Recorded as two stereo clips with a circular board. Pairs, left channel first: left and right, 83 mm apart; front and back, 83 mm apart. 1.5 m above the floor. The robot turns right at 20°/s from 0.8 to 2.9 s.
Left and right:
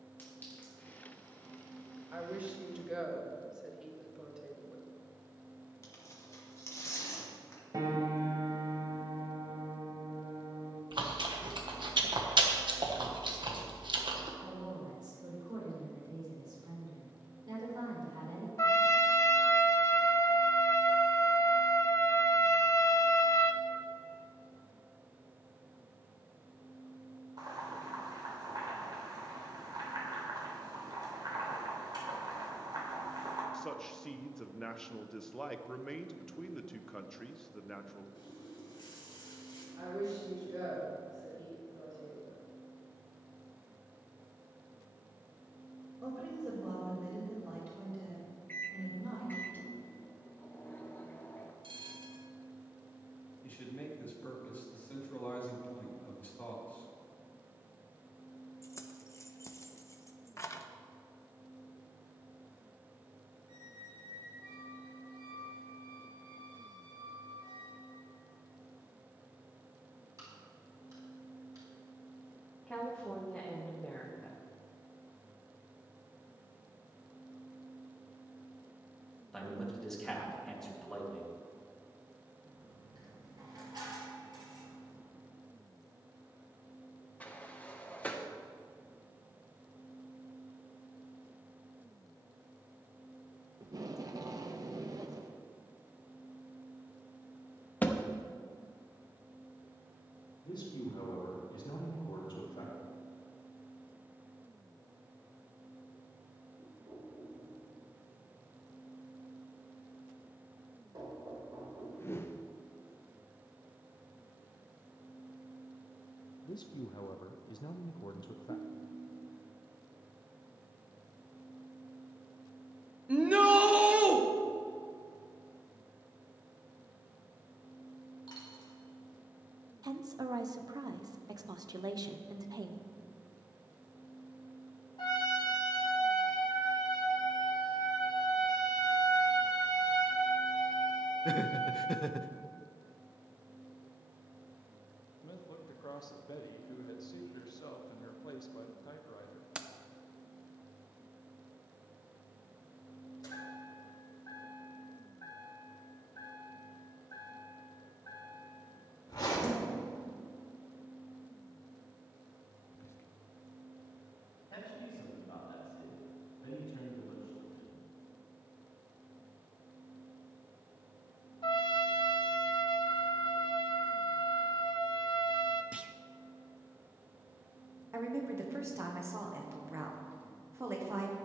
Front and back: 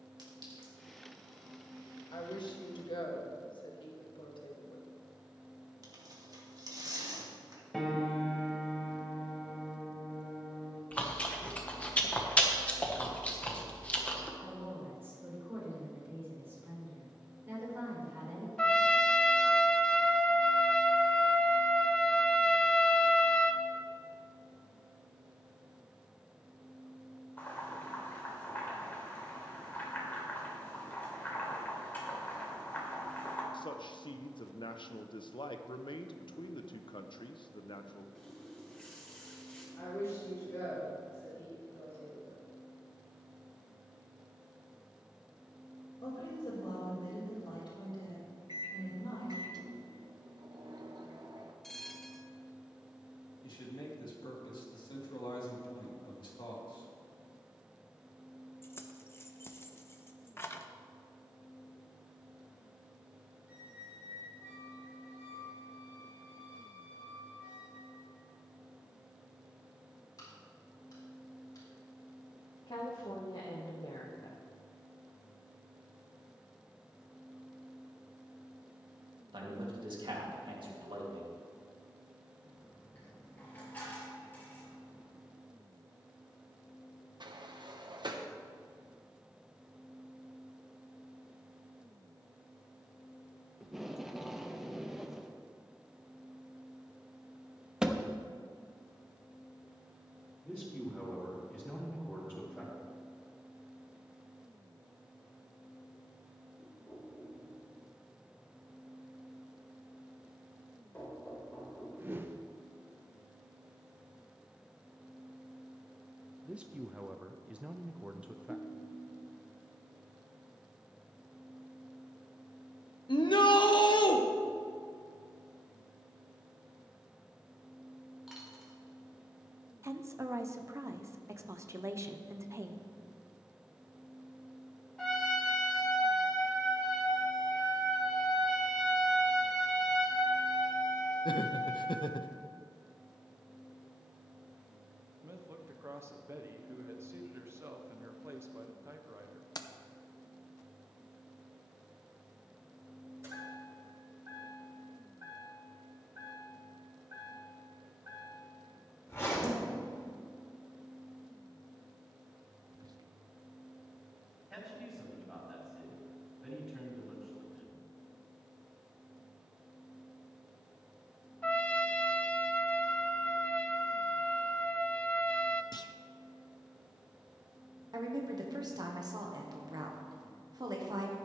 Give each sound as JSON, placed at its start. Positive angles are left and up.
{"t": 0.2, "sound": "a clink", "azimuth_deg": 155, "distance_m": 3.0}
{"t": 2.1, "sound": "a woman speaking", "azimuth_deg": -25, "distance_m": 1.7}
{"t": 5.8, "sound": "tearing paper", "azimuth_deg": 140, "distance_m": 1.9}
{"t": 7.7, "sound": "a piano", "azimuth_deg": -85, "distance_m": 1.8}
{"t": 10.9, "sound": "chewing", "azimuth_deg": -75, "distance_m": 1.4}
{"t": 14.4, "sound": "a woman speaking", "azimuth_deg": -115, "distance_m": 4.5}
{"t": 18.6, "sound": "a trumpet", "azimuth_deg": 70, "distance_m": 0.7}
{"t": 27.4, "sound": "boiling", "azimuth_deg": -65, "distance_m": 2.5}
{"t": 33.5, "sound": "a man speaking", "azimuth_deg": 5, "distance_m": 0.8}
{"t": 38.1, "sound": "a running tap", "azimuth_deg": 75, "distance_m": 4.0}
{"t": 39.8, "sound": "a woman speaking", "azimuth_deg": -55, "distance_m": 5.0}
{"t": 46.0, "sound": "a woman speaking", "azimuth_deg": -35, "distance_m": 4.5}
{"t": 48.5, "sound": "a microwave", "azimuth_deg": 155, "distance_m": 1.0}
{"t": 51.6, "sound": "a bell", "azimuth_deg": -85, "distance_m": 0.9}
{"t": 53.4, "sound": "a man speaking", "azimuth_deg": 20, "distance_m": 2.5}
{"t": 58.6, "sound": "keys jangling", "azimuth_deg": 50, "distance_m": 0.7}
{"t": 63.5, "sound": "a squeak", "azimuth_deg": -115, "distance_m": 3.0}
{"t": 70.2, "sound": "a crack", "azimuth_deg": -40, "distance_m": 4.5}
{"t": 72.7, "sound": "a woman speaking", "azimuth_deg": 10, "distance_m": 1.6}
{"t": 79.3, "sound": "a man speaking", "azimuth_deg": 175, "distance_m": 2.5}
{"t": 82.5, "sound": "a dropped coin", "azimuth_deg": -65, "distance_m": 4.5}
{"t": 87.2, "sound": "a sliding door", "azimuth_deg": 160, "distance_m": 0.9}
{"t": 93.6, "sound": "tape being pulled", "azimuth_deg": -95, "distance_m": 0.8}
{"t": 97.8, "sound": "a thud", "azimuth_deg": 115, "distance_m": 0.8}
{"t": 100.4, "sound": "a man speaking", "azimuth_deg": 85, "distance_m": 3.5}
{"t": 106.6, "sound": "knocking", "azimuth_deg": -70, "distance_m": 4.5}
{"t": 112.0, "sound": "a whoosh", "azimuth_deg": 130, "distance_m": 0.6}
{"t": 116.4, "sound": "a man speaking", "azimuth_deg": 105, "distance_m": 0.5}
{"t": 118.5, "sound": "a ringtone", "azimuth_deg": -55, "distance_m": 1.3}
{"t": 123.1, "sound": "a shout", "azimuth_deg": -15, "distance_m": 1.1}
{"t": 128.3, "sound": "a dropped coin", "azimuth_deg": 95, "distance_m": 2.0}
{"t": 129.8, "sound": "a woman speaking", "azimuth_deg": -125, "distance_m": 0.8}
{"t": 135.0, "sound": "a trumpet", "azimuth_deg": 85, "distance_m": 3.0}
{"t": 141.2, "sound": "laughter", "azimuth_deg": 5, "distance_m": 0.6}
{"t": 145.2, "sound": "a man speaking", "azimuth_deg": 125, "distance_m": 1.1}
{"t": 149.6, "sound": "keys jangling", "azimuth_deg": -15, "distance_m": 0.6}
{"t": 153.2, "sound": "a chime", "azimuth_deg": 125, "distance_m": 4.0}
{"t": 159.1, "sound": "a zipper", "azimuth_deg": 60, "distance_m": 3.0}
{"t": 162.7, "sound": "whispering", "azimuth_deg": 145, "distance_m": 0.8}
{"t": 164.5, "sound": "a man speaking", "azimuth_deg": 95, "distance_m": 5.0}
{"t": 171.4, "sound": "a trumpet", "azimuth_deg": 75, "distance_m": 0.5}
{"t": 175.7, "sound": "a clunk", "azimuth_deg": -15, "distance_m": 0.5}
{"t": 177.9, "sound": "a woman speaking", "azimuth_deg": -145, "distance_m": 1.2}